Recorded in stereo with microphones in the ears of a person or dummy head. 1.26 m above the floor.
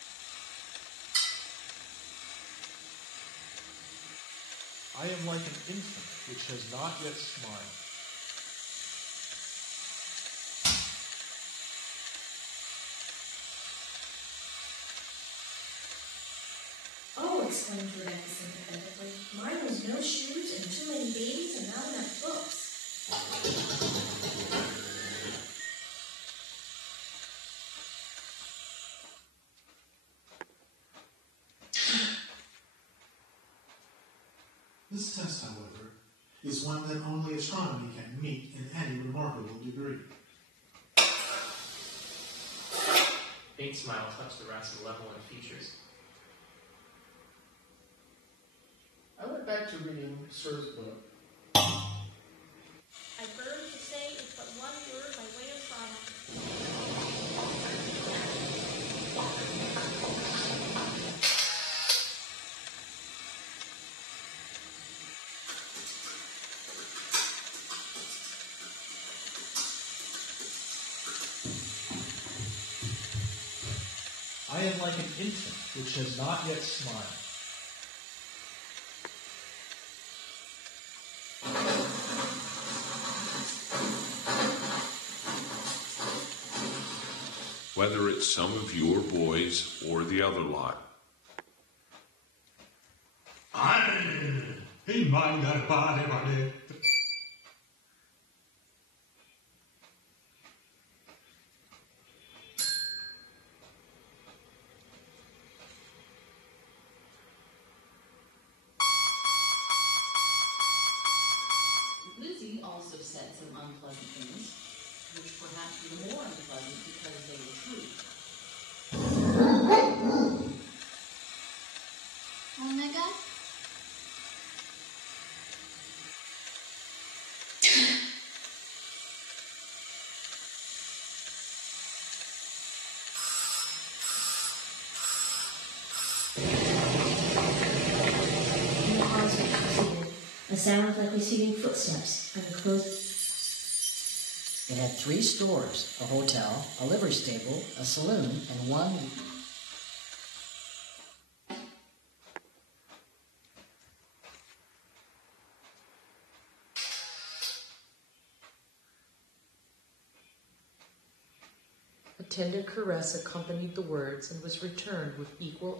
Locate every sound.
1.1 s dishes clattering: 80° right, 2.5 m
4.9 s a man speaking: 20° right (ahead or behind), 0.6 m
10.6 s hammering: 30° right (ahead or behind), 2.5 m
17.2 s a woman speaking: 45° right (ahead or behind), 4 m
23.1 s a squeak: 65° right (ahead or behind), 3 m
25.5 s a microwave: centre (ahead or behind), 4 m
31.7 s a gasp: 45° left (ahead or behind), 1.8 m
34.9 s a man speaking: 50° right (ahead or behind), 1.9 m
41.0 s scissors: 45° right (ahead or behind), 3.5 m
43.6 s a man speaking: 10° right (ahead or behind), 4 m
49.2 s a man speaking: 35° right (ahead or behind), 3.5 m
51.5 s a clunk: centre (ahead or behind), 0.5 m
53.2 s a woman speaking: 5° left (ahead or behind), 1.4 m
56.3 s boiling: 35° right (ahead or behind), 1.4 m
61.2 s a camera shutter: 5° left (ahead or behind), 1.6 m
65.5 s typing on a keyboard: 65° right (ahead or behind), 3 m
71.5 s a cupboard door: 25° right (ahead or behind), 1.5 m
74.5 s a man speaking: 15° left (ahead or behind), 0.8 m
81.4 s writing: 5° left (ahead or behind), 3 m
87.8 s a man speaking: 75° left (ahead or behind), 0.6 m
93.5 s singing: 75° left (ahead or behind), 0.9 m
96.8 s a violin: 35° left (ahead or behind), 2 m
102.6 s a buzzer: 60° right (ahead or behind), 3.5 m
108.8 s an alarm clock: 20° left (ahead or behind), 1.3 m
112.0 s a woman speaking: 45° right (ahead or behind), 3.5 m
118.9 s a dog barking: 20° right (ahead or behind), 2.5 m
122.6 s a woman speaking: 45° right (ahead or behind), 0.7 m
127.6 s a gasp: 40° right (ahead or behind), 1.3 m
133.1 s a doorbell: 50° right (ahead or behind), 2 m
136.4 s boiling: 45° right (ahead or behind), 0.6 m
138.9 s a woman speaking: 75° right (ahead or behind), 1.2 m
142.9 s keys jangling: 60° right (ahead or behind), 3.5 m
144.7 s a man speaking: 85° right, 0.8 m
149.2 s a toilet flushing: 60° right (ahead or behind), 2.5 m
151.5 s a snare drum: 45° right (ahead or behind), 1.2 m
156.8 s a camera shutter: 15° left (ahead or behind), 2 m
162.2 s a woman speaking: 15° right (ahead or behind), 0.7 m